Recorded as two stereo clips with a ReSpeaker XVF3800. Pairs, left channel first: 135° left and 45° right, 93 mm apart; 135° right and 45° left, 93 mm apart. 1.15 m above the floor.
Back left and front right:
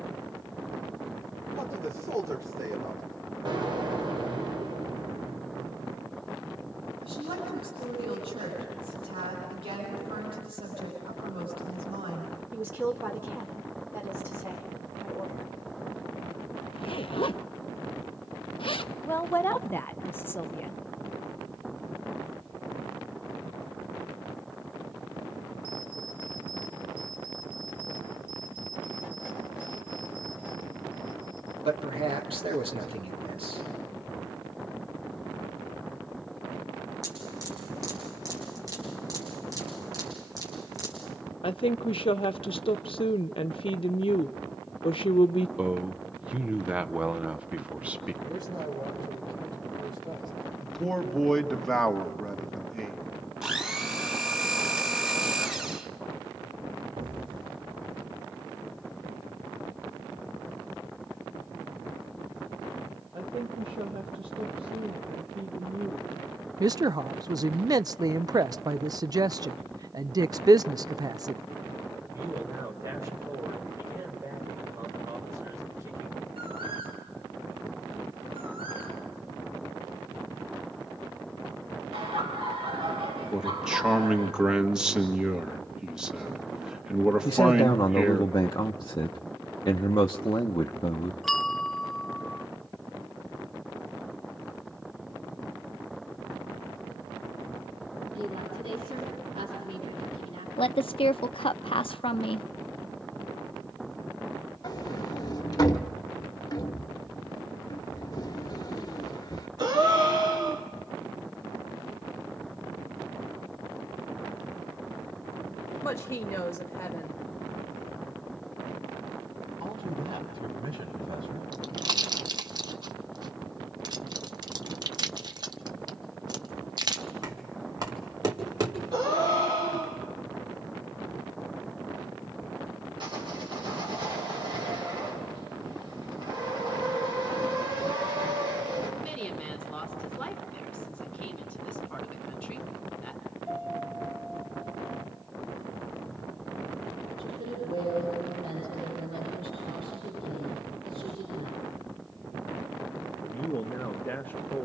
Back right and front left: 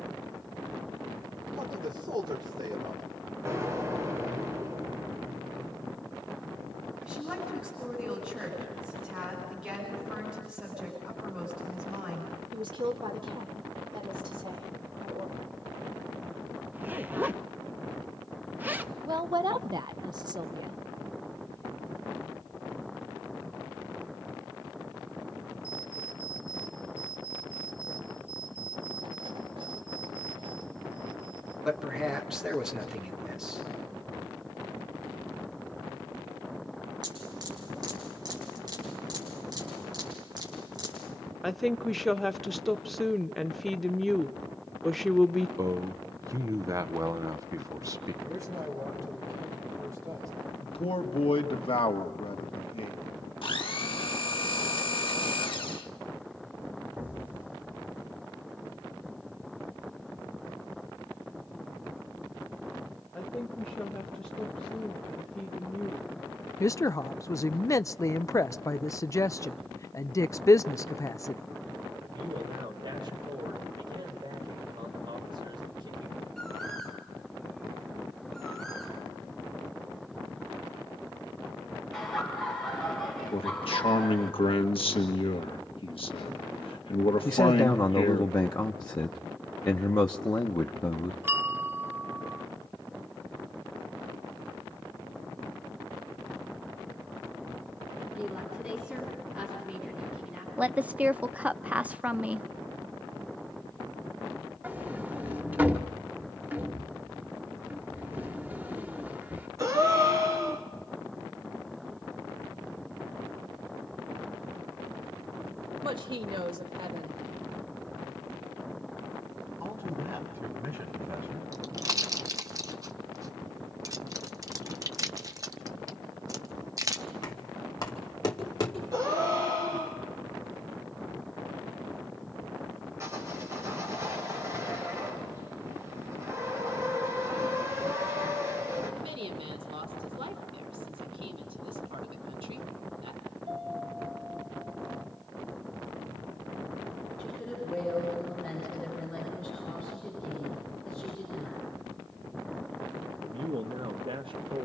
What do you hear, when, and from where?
1.5 s a man speaking: 20° left, 3.5 m; by 3.1 s straight ahead, 4.5 m
3.5 s an explosion: 10° right, 3.5 m
7.0 s a woman speaking: 35° right, 9 m
12.5 s a woman speaking: 20° left, 4.5 m
16.7 s a zipper: 115° left, 0.6 m
19.1 s a woman speaking: 70° left, 0.7 m
25.6 s an alarm clock: 30° left, 3 m
31.6 s a man speaking: 40° right, 3 m
37.0 s dripping: 5° left, 7.5 m
41.4 s a woman speaking: 135° left, 0.9 m
45.6 s a man speaking: 20° left, 0.8 m
48.2 s a man speaking: 10° right, 8.5 m
50.6 s a man speaking: 140° right, 1.7 m
53.4 s a blender: 130° right, 2.0 m
57.0 s an explosion: 25° right, 1.9 m
63.1 s a woman speaking: 55° right, 1.8 m
66.6 s a woman speaking: 85° right, 0.5 m
72.0 s a man speaking: 10° left, 4 m
76.4 s a bird: 50° right, 3.5 m
81.9 s laughter: 50° right, 5.5 m
83.3 s a man speaking: 130° right, 1.8 m
87.2 s a man speaking: straight behind, 0.9 m
91.2 s a bell: 45° left, 0.5 m
98.2 s a woman speaking: 35° right, 9 m
100.6 s a woman speaking: 120° left, 0.7 m
104.6 s a sliding door: 110° left, 1.1 m
109.6 s a gasp: 5° right, 3 m
115.8 s a woman speaking: 70° left, 1.6 m
119.6 s a man speaking: 20° right, 5 m
121.5 s a pop: 5° right, 0.8 m
127.2 s knocking: 90° right, 2.5 m
128.9 s a gasp: 5° right, 8.5 m
133.0 s sawing: 15° right, 6 m
139.0 s a woman speaking: 55° left, 3.5 m
143.5 s a piano: 30° left, 4.5 m
147.2 s a woman speaking: 55° right, 9.5 m
153.2 s a man speaking: 65° left, 1.0 m